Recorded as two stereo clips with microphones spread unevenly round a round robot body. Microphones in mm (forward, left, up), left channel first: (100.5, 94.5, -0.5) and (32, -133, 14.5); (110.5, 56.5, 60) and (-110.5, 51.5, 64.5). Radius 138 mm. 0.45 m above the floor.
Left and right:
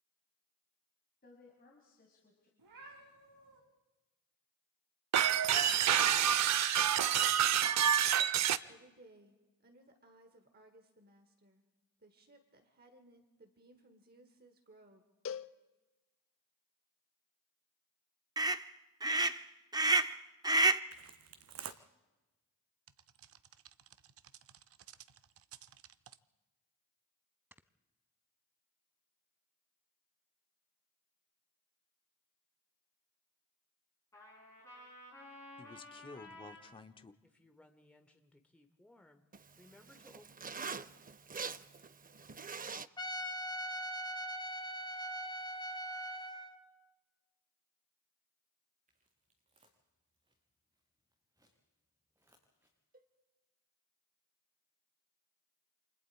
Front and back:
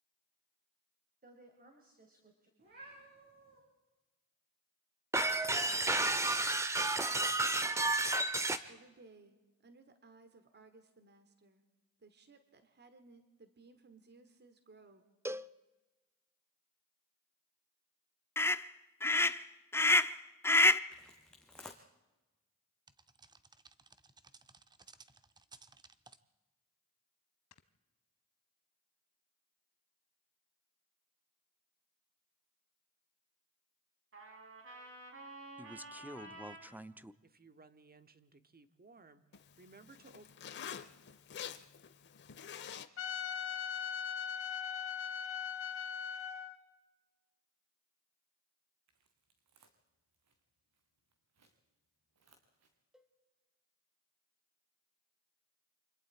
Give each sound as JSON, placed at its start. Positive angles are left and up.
{"t": 1.2, "sound": "a woman speaking", "azimuth_deg": 130, "distance_m": 3.0}
{"t": 2.6, "sound": "a cat meowing", "azimuth_deg": -125, "distance_m": 6.5}
{"t": 5.1, "sound": "breaking glass", "azimuth_deg": -100, "distance_m": 0.7}
{"t": 8.7, "sound": "a woman speaking", "azimuth_deg": -155, "distance_m": 1.5}
{"t": 15.2, "sound": "a cowbell", "azimuth_deg": 100, "distance_m": 0.5}
{"t": 18.4, "sound": "a scream", "azimuth_deg": -55, "distance_m": 0.7}
{"t": 20.9, "sound": "footsteps", "azimuth_deg": -85, "distance_m": 1.4}
{"t": 22.9, "sound": "typing on a keyboard", "azimuth_deg": -110, "distance_m": 0.6}
{"t": 27.5, "sound": "snoring", "azimuth_deg": -25, "distance_m": 0.9}
{"t": 34.1, "sound": "a trumpet", "azimuth_deg": 155, "distance_m": 5.0}
{"t": 35.6, "sound": "a man speaking", "azimuth_deg": 105, "distance_m": 0.7}
{"t": 37.2, "sound": "a woman speaking", "azimuth_deg": 155, "distance_m": 1.2}
{"t": 39.3, "sound": "a zipper", "azimuth_deg": -45, "distance_m": 0.6}
{"t": 43.0, "sound": "a trumpet", "azimuth_deg": 5, "distance_m": 1.6}
{"t": 48.9, "sound": "footsteps", "azimuth_deg": -170, "distance_m": 2.5}
{"t": 52.9, "sound": "a cowbell", "azimuth_deg": -90, "distance_m": 1.5}